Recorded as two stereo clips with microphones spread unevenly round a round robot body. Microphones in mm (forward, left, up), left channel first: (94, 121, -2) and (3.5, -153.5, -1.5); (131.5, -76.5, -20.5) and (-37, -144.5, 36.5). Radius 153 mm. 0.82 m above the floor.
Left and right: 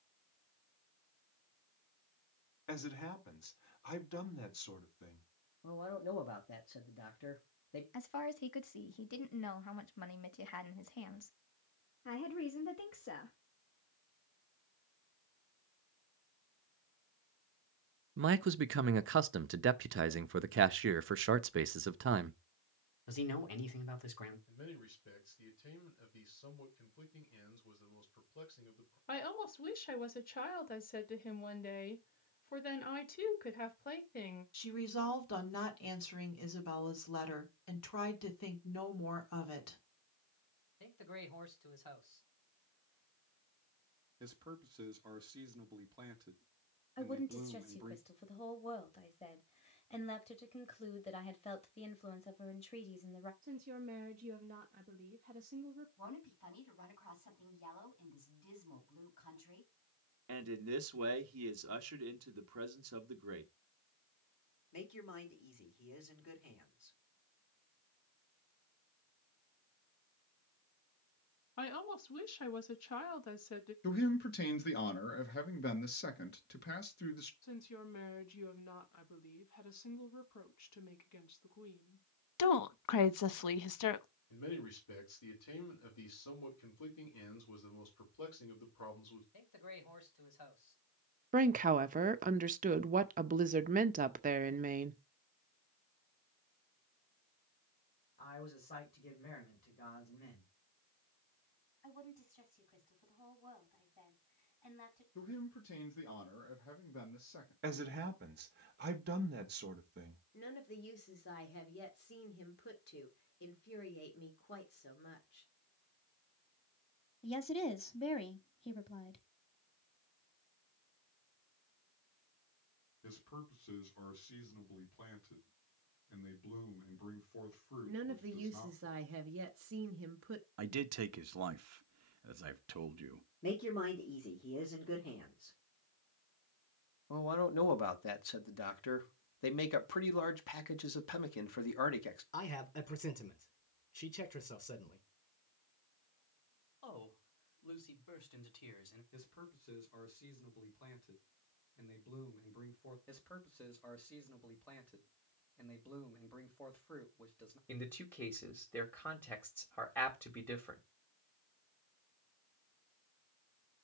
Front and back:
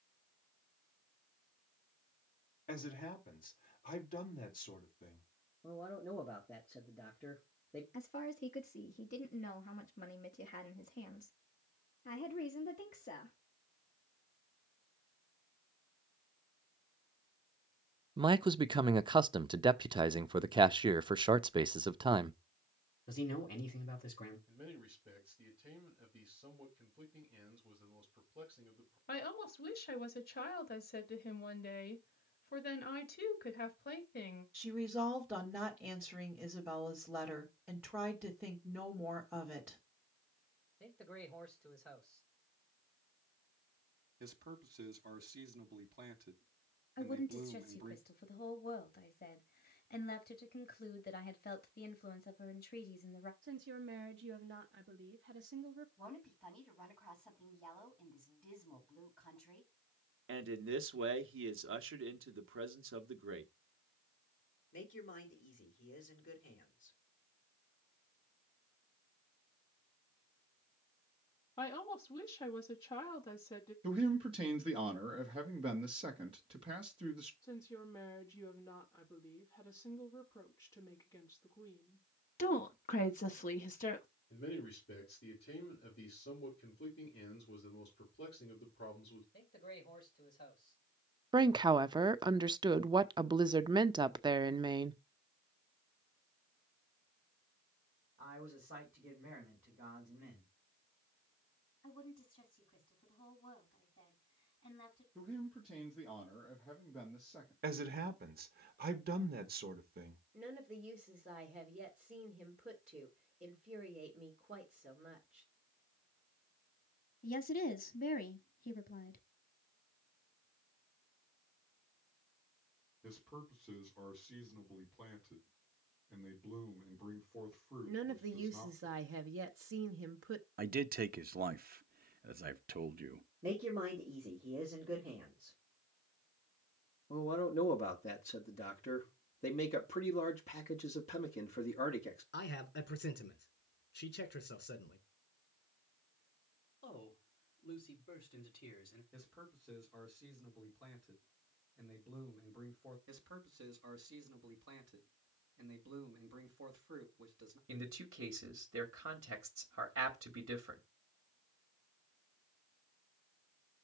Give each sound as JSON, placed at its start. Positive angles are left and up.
{"t": 2.7, "sound": "a man speaking", "azimuth_deg": 55, "distance_m": 2.0}
{"t": 5.6, "sound": "a man speaking", "azimuth_deg": 100, "distance_m": 1.1}
{"t": 7.9, "sound": "a woman speaking", "azimuth_deg": 65, "distance_m": 1.2}
{"t": 12.1, "sound": "a woman speaking", "azimuth_deg": 35, "distance_m": 1.0}
{"t": 18.2, "sound": "a man speaking", "azimuth_deg": -80, "distance_m": 0.5}
{"t": 23.1, "sound": "a man speaking", "azimuth_deg": 70, "distance_m": 2.5}
{"t": 24.5, "sound": "a man speaking", "azimuth_deg": 125, "distance_m": 3.5}
{"t": 29.1, "sound": "a woman speaking", "azimuth_deg": 15, "distance_m": 1.5}
{"t": 34.5, "sound": "a woman speaking", "azimuth_deg": 115, "distance_m": 2.0}
{"t": 40.8, "sound": "a man speaking", "azimuth_deg": 110, "distance_m": 2.0}
{"t": 44.2, "sound": "a man speaking", "azimuth_deg": -175, "distance_m": 1.2}
{"t": 47.0, "sound": "a woman speaking", "azimuth_deg": 5, "distance_m": 1.4}
{"t": 53.4, "sound": "a woman speaking", "azimuth_deg": -160, "distance_m": 1.0}
{"t": 56.0, "sound": "a woman speaking", "azimuth_deg": 110, "distance_m": 4.5}
{"t": 60.3, "sound": "a man speaking", "azimuth_deg": -150, "distance_m": 1.0}
{"t": 64.7, "sound": "a woman speaking", "azimuth_deg": 40, "distance_m": 2.5}
{"t": 71.6, "sound": "a woman speaking", "azimuth_deg": 65, "distance_m": 1.3}
{"t": 73.8, "sound": "a man speaking", "azimuth_deg": 125, "distance_m": 1.2}
{"t": 77.4, "sound": "a woman speaking", "azimuth_deg": 80, "distance_m": 1.6}
{"t": 82.4, "sound": "a woman speaking", "azimuth_deg": 65, "distance_m": 0.7}
{"t": 84.3, "sound": "a man speaking", "azimuth_deg": 60, "distance_m": 3.0}
{"t": 89.3, "sound": "a man speaking", "azimuth_deg": 80, "distance_m": 3.5}
{"t": 91.3, "sound": "a woman speaking", "azimuth_deg": -80, "distance_m": 0.5}
{"t": 98.2, "sound": "a man speaking", "azimuth_deg": 130, "distance_m": 3.0}
{"t": 101.8, "sound": "a woman speaking", "azimuth_deg": 85, "distance_m": 5.0}
{"t": 105.2, "sound": "a man speaking", "azimuth_deg": 105, "distance_m": 1.9}
{"t": 107.6, "sound": "a man speaking", "azimuth_deg": -135, "distance_m": 1.2}
{"t": 110.3, "sound": "a woman speaking", "azimuth_deg": 130, "distance_m": 1.8}
{"t": 117.2, "sound": "a woman speaking", "azimuth_deg": 5, "distance_m": 1.6}
{"t": 123.0, "sound": "a man speaking", "azimuth_deg": 110, "distance_m": 2.5}
{"t": 127.9, "sound": "a woman speaking", "azimuth_deg": -155, "distance_m": 0.6}
{"t": 130.6, "sound": "a man speaking", "azimuth_deg": -110, "distance_m": 0.6}
{"t": 133.4, "sound": "a woman speaking", "azimuth_deg": 135, "distance_m": 1.9}
{"t": 137.1, "sound": "a man speaking", "azimuth_deg": 70, "distance_m": 1.3}
{"t": 142.3, "sound": "a man speaking", "azimuth_deg": 10, "distance_m": 2.0}
{"t": 146.8, "sound": "a man speaking", "azimuth_deg": 65, "distance_m": 2.5}
{"t": 149.1, "sound": "a man speaking", "azimuth_deg": 110, "distance_m": 2.5}
{"t": 153.1, "sound": "a man speaking", "azimuth_deg": 155, "distance_m": 1.8}
{"t": 157.7, "sound": "a man speaking", "azimuth_deg": 155, "distance_m": 1.7}